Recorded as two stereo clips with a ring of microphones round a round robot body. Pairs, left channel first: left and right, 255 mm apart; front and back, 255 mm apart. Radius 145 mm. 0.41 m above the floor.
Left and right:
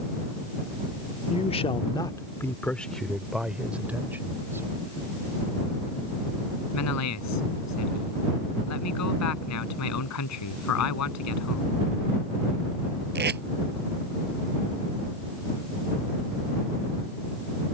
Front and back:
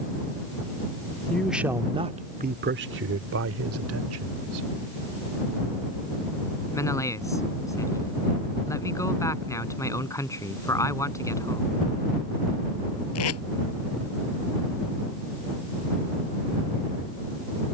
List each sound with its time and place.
1.3 s a man speaking: 75° left; by 4.7 s 170° right
6.7 s a man speaking: 80° left
13.2 s tape being pulled: 40° right